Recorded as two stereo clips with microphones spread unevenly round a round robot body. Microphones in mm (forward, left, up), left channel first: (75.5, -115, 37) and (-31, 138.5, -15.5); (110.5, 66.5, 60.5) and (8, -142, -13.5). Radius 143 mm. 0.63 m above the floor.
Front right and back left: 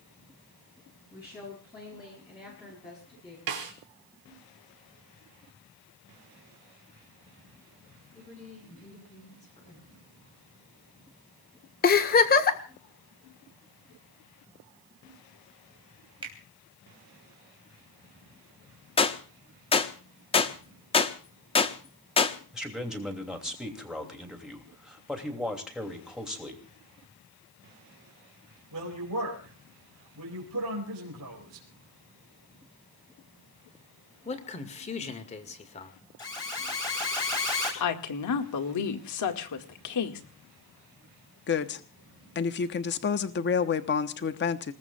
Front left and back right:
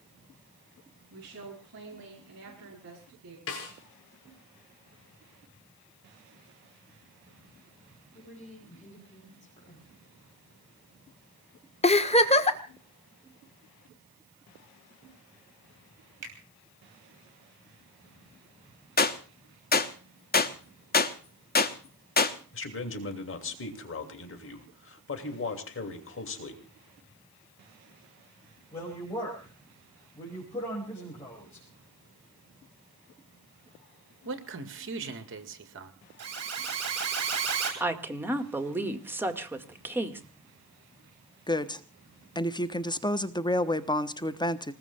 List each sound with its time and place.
1.1 s a woman speaking: 145° right, 7 m; by 3.4 s 140° right, 8 m
3.5 s a snare drum: 110° left, 3.5 m
8.1 s a woman speaking: straight ahead, 9 m
11.8 s a giggle: 5° right, 1.7 m
16.2 s a finger snap: 175° right, 3.5 m
19.0 s a gunshot: 5° left, 1.2 m
22.5 s a man speaking: 30° left, 3 m
28.7 s a woman speaking: 140° left, 5 m
34.2 s a man speaking: 140° right, 2 m
36.2 s an alarm: 145° right, 9.5 m
37.8 s a woman speaking: 45° right, 1.9 m
41.5 s a woman speaking: 20° right, 1.1 m